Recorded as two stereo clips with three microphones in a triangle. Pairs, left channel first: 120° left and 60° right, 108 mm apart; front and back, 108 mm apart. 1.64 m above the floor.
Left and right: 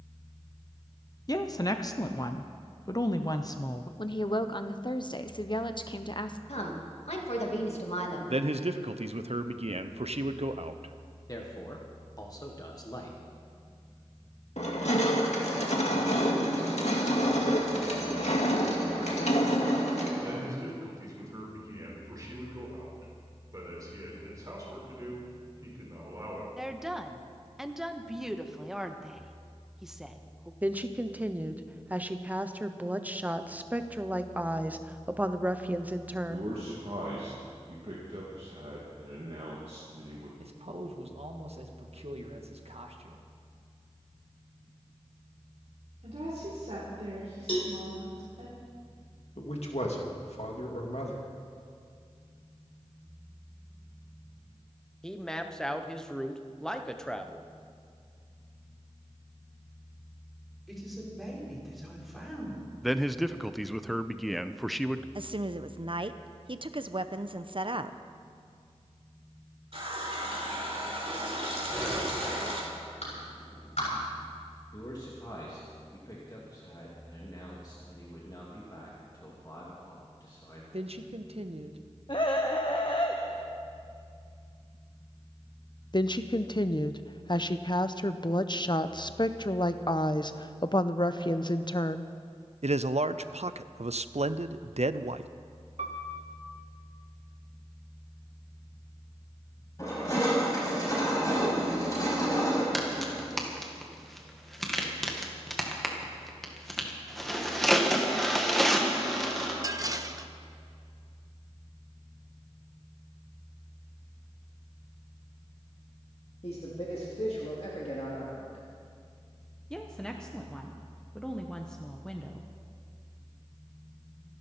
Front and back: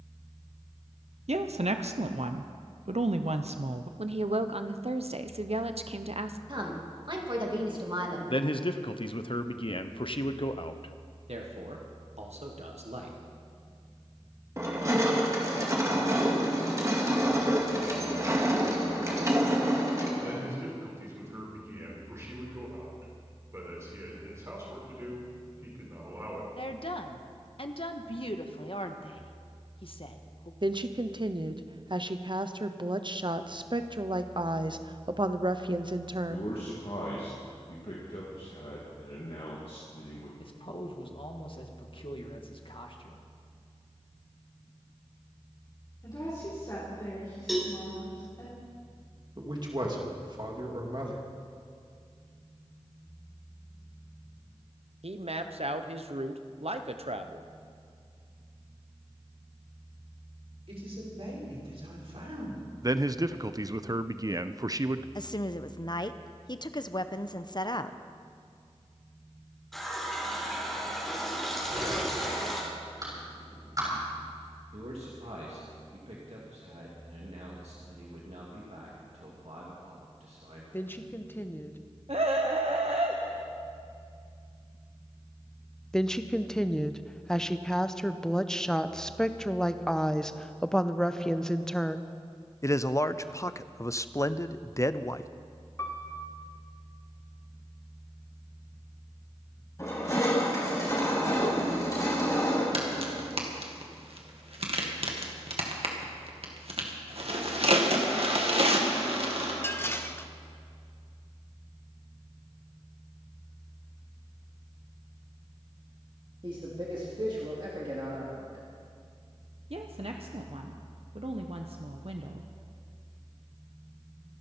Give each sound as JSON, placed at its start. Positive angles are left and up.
{"t": 1.3, "sound": "a woman speaking", "azimuth_deg": 170, "distance_m": 0.7}
{"t": 4.0, "sound": "a woman speaking", "azimuth_deg": 160, "distance_m": 0.8}
{"t": 6.5, "sound": "a woman speaking", "azimuth_deg": 135, "distance_m": 2.5}
{"t": 8.3, "sound": "a man speaking", "azimuth_deg": -40, "distance_m": 0.9}
{"t": 11.3, "sound": "a man speaking", "azimuth_deg": 175, "distance_m": 1.4}
{"t": 14.6, "sound": "crushing", "azimuth_deg": 115, "distance_m": 2.0}
{"t": 20.2, "sound": "a man speaking", "azimuth_deg": -120, "distance_m": 4.5}
{"t": 26.6, "sound": "a woman speaking", "azimuth_deg": 25, "distance_m": 1.2}
{"t": 30.6, "sound": "a woman speaking", "azimuth_deg": -135, "distance_m": 0.8}
{"t": 36.3, "sound": "a man speaking", "azimuth_deg": -30, "distance_m": 2.5}
{"t": 40.4, "sound": "a man speaking", "azimuth_deg": -40, "distance_m": 1.7}
{"t": 46.0, "sound": "a woman speaking", "azimuth_deg": -55, "distance_m": 4.0}
{"t": 47.5, "sound": "a cowbell", "azimuth_deg": 90, "distance_m": 3.0}
{"t": 49.4, "sound": "a man speaking", "azimuth_deg": 135, "distance_m": 2.5}
{"t": 55.0, "sound": "a man speaking", "azimuth_deg": -155, "distance_m": 0.9}
{"t": 60.7, "sound": "a man speaking", "azimuth_deg": -150, "distance_m": 4.5}
{"t": 62.8, "sound": "a man speaking", "azimuth_deg": -150, "distance_m": 0.6}
{"t": 65.2, "sound": "a woman speaking", "azimuth_deg": -40, "distance_m": 0.7}
{"t": 69.7, "sound": "a running tap", "azimuth_deg": -90, "distance_m": 3.5}
{"t": 71.6, "sound": "breathing", "azimuth_deg": -145, "distance_m": 4.0}
{"t": 73.0, "sound": "a clap", "azimuth_deg": 125, "distance_m": 7.0}
{"t": 74.7, "sound": "a man speaking", "azimuth_deg": 170, "distance_m": 2.5}
{"t": 80.7, "sound": "a woman speaking", "azimuth_deg": -70, "distance_m": 1.0}
{"t": 82.1, "sound": "a scream", "azimuth_deg": 160, "distance_m": 1.0}
{"t": 85.9, "sound": "a woman speaking", "azimuth_deg": 80, "distance_m": 0.6}
{"t": 92.6, "sound": "a man speaking", "azimuth_deg": -65, "distance_m": 0.5}
{"t": 95.8, "sound": "a piano", "azimuth_deg": -65, "distance_m": 1.4}
{"t": 99.8, "sound": "crushing", "azimuth_deg": 60, "distance_m": 6.5}
{"t": 102.7, "sound": "a crack", "azimuth_deg": -155, "distance_m": 1.9}
{"t": 109.6, "sound": "dishes clattering", "azimuth_deg": -55, "distance_m": 0.8}
{"t": 116.4, "sound": "a man speaking", "azimuth_deg": 140, "distance_m": 2.5}
{"t": 119.7, "sound": "a woman speaking", "azimuth_deg": -160, "distance_m": 0.9}